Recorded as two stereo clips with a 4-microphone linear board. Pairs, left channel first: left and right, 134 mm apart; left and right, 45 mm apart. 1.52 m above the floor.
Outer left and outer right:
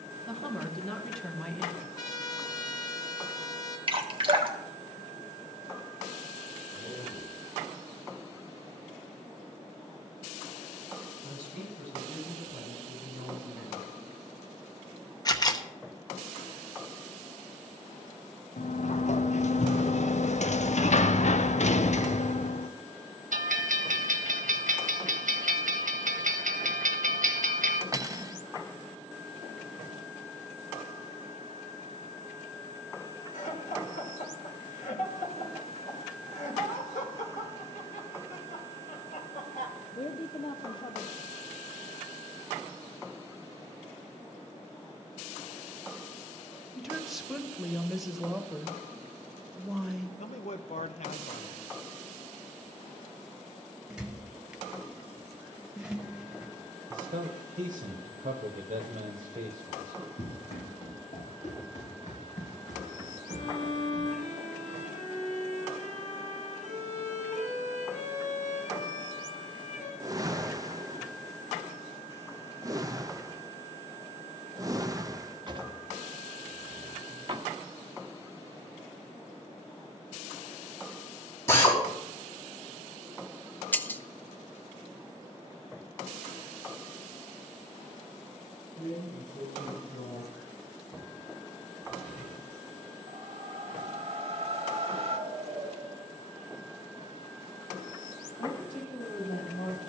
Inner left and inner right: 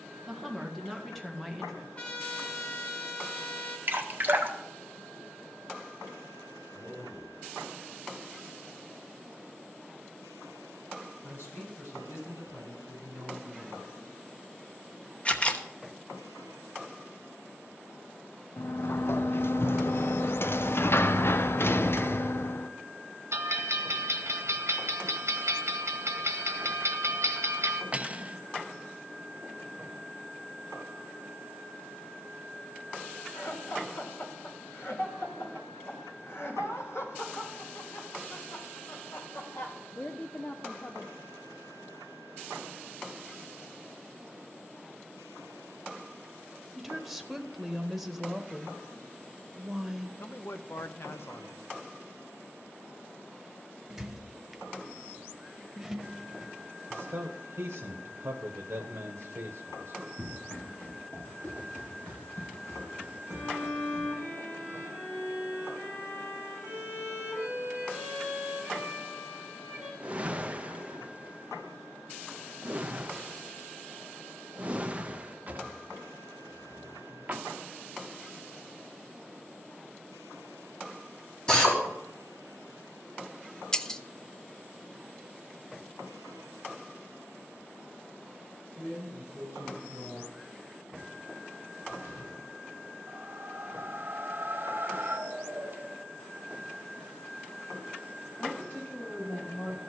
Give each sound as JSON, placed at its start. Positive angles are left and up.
{"t": 0.3, "sound": "a woman speaking", "side_deg": 5, "distance_m": 1.9}
{"t": 1.9, "sound": "a trumpet", "side_deg": 30, "distance_m": 3.0}
{"t": 3.9, "sound": "dripping", "side_deg": -40, "distance_m": 1.4}
{"t": 6.7, "sound": "a man speaking", "side_deg": 85, "distance_m": 4.0}
{"t": 11.2, "sound": "a man speaking", "side_deg": 75, "distance_m": 8.0}
{"t": 15.2, "sound": "a camera shutter", "side_deg": 30, "distance_m": 0.9}
{"t": 18.6, "sound": "a sliding door", "side_deg": 60, "distance_m": 0.5}
{"t": 23.3, "sound": "a bell", "side_deg": -75, "distance_m": 1.0}
{"t": 27.9, "sound": "cutlery clinking", "side_deg": -25, "distance_m": 0.6}
{"t": 33.3, "sound": "laughter", "side_deg": 75, "distance_m": 3.0}
{"t": 40.0, "sound": "a woman speaking", "side_deg": 40, "distance_m": 0.5}
{"t": 46.8, "sound": "a woman speaking", "side_deg": 0, "distance_m": 1.3}
{"t": 50.2, "sound": "a man speaking", "side_deg": 60, "distance_m": 0.8}
{"t": 53.9, "sound": "a squeak", "side_deg": -5, "distance_m": 1.3}
{"t": 56.9, "sound": "a man speaking", "side_deg": -70, "distance_m": 1.1}
{"t": 60.2, "sound": "running footsteps", "side_deg": 35, "distance_m": 7.0}
{"t": 63.3, "sound": "a violin", "side_deg": 65, "distance_m": 5.5}
{"t": 70.0, "sound": "a whoosh", "side_deg": -25, "distance_m": 0.7}
{"t": 75.5, "sound": "a drawer", "side_deg": -35, "distance_m": 1.0}
{"t": 81.5, "sound": "a drill", "side_deg": 20, "distance_m": 4.0}
{"t": 83.7, "sound": "breaking glass", "side_deg": 15, "distance_m": 0.6}
{"t": 88.8, "sound": "a drawer", "side_deg": 70, "distance_m": 6.5}
{"t": 93.1, "sound": "a whoosh", "side_deg": -50, "distance_m": 1.4}
{"t": 98.4, "sound": "a woman speaking", "side_deg": 45, "distance_m": 8.5}